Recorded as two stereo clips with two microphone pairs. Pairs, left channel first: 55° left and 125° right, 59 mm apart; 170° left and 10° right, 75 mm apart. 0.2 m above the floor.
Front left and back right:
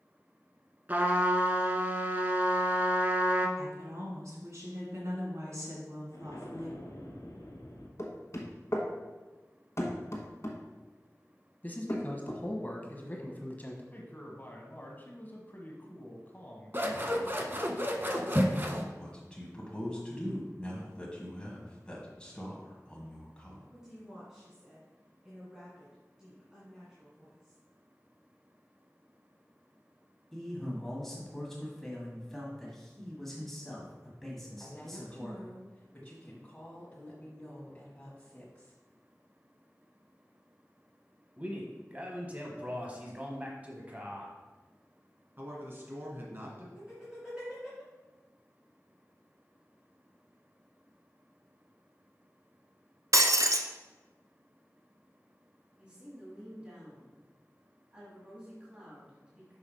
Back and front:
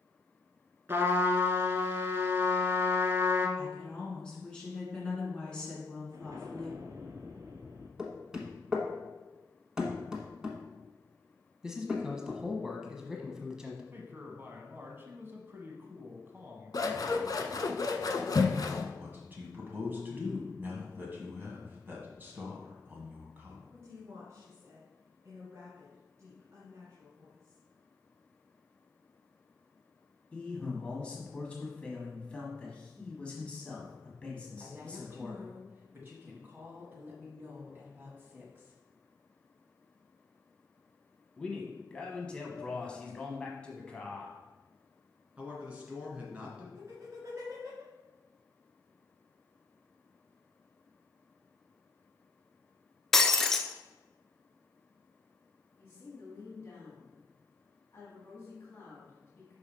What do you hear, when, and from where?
0.9 s a trumpet: 65° right, 0.7 m
3.6 s a woman speaking: 115° right, 2.5 m
6.1 s an explosion: 25° left, 1.2 m
8.0 s knocking: 70° left, 1.1 m
11.6 s a man speaking: 60° left, 1.1 m
13.9 s a man speaking: 25° left, 1.2 m
16.7 s scissors: 170° right, 0.7 m
19.0 s a man speaking: straight ahead, 1.6 m
23.7 s a woman speaking: 45° right, 1.8 m
30.3 s a man speaking: 125° left, 1.7 m
34.6 s a woman speaking: 15° left, 1.7 m
41.4 s a man speaking: 135° right, 1.1 m
45.4 s a man speaking: 80° right, 1.9 m
46.8 s laughter: 50° right, 2 m
53.1 s breaking glass: 105° right, 0.6 m
55.8 s a woman speaking: 170° right, 1.6 m